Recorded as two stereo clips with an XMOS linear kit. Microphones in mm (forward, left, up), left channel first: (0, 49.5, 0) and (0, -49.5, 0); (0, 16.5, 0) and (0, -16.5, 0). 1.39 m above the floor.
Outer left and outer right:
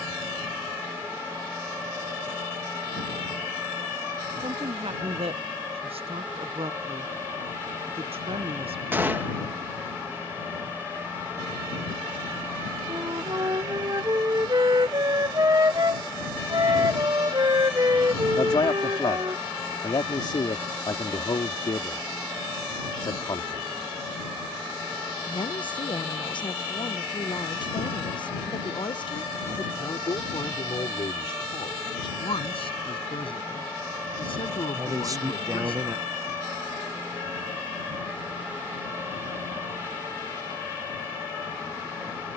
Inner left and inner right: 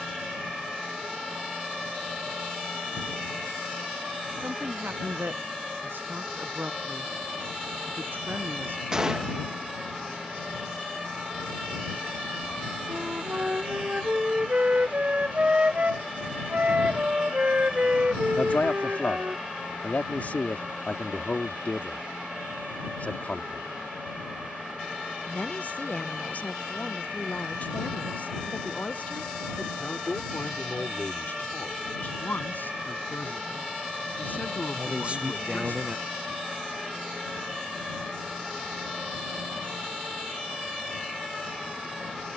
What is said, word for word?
Something happened that stopped abruptly. The train was stopped. Now dry up the flood, and let me see if I can behold Deirdre, said Colliford. Many sea animals have formed a few large families, but the oyster? Now don't mind an old lady's talk. Once, at Birmingham, she said to a boy... They sweep down in a...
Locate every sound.
4.4 s a woman speaking: 75° right (ahead or behind)
8.9 s a gunshot: 20° right (ahead or behind)
12.9 s a flute: 45° right (ahead or behind)
18.4 s a man speaking: 50° left (ahead or behind)
25.3 s a woman speaking: 55° left (ahead or behind)
29.8 s a man speaking: 55° left (ahead or behind)
32.2 s a man speaking: 65° left (ahead or behind)
34.8 s a man speaking: 35° right (ahead or behind)